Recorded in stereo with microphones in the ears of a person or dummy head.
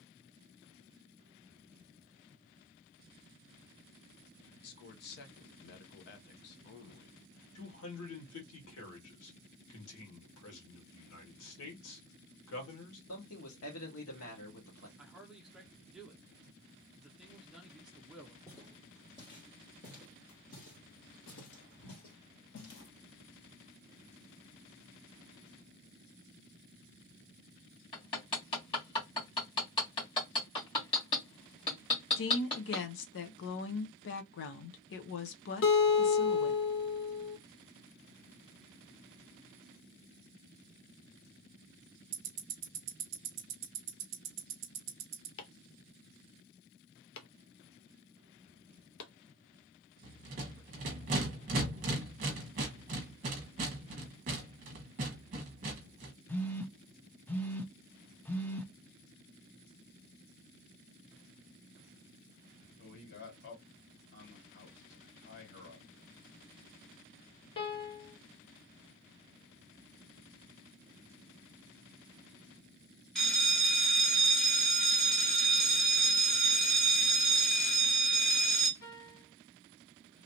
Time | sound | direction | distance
4.6 | a man speaking | 50° left (ahead or behind) | 0.9 m
7.5 | a man speaking | 75° left (ahead or behind) | 1.7 m
13.1 | a man speaking | 75° left (ahead or behind) | 1.4 m
15.0 | a man speaking | 5° right (ahead or behind) | 0.6 m
18.5 | footsteps | 10° left (ahead or behind) | 1.6 m
27.9 | hammering | 25° left (ahead or behind) | 1.5 m
32.2 | a woman speaking | 55° left (ahead or behind) | 0.7 m
35.6 | a guitar | 60° left (ahead or behind) | 1.2 m
42.1 | ticking | 35° right (ahead or behind) | 0.7 m
45.4 | chopping | 55° left (ahead or behind) | 0.9 m
50.0 | a rattle | 35° right (ahead or behind) | 1.0 m
56.3 | a phone buzzing | 10° left (ahead or behind) | 0.5 m
62.8 | a man speaking | 55° left (ahead or behind) | 2 m
67.6 | a piano | 25° left (ahead or behind) | 0.7 m
73.2 | a bell | centre (ahead or behind) | 1.2 m
78.8 | a piano | 60° left (ahead or behind) | 2.5 m